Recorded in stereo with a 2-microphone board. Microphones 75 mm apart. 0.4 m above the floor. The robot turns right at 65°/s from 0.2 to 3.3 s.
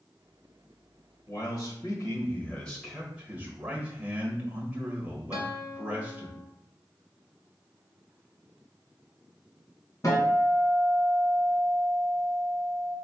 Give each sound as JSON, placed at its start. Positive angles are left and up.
{"t": 1.3, "sound": "a man speaking", "azimuth_deg": 75, "distance_m": 1.3}
{"t": 5.3, "sound": "a guitar", "side_deg": 45, "distance_m": 0.5}
{"t": 10.0, "sound": "a guitar", "side_deg": 40, "distance_m": 1.8}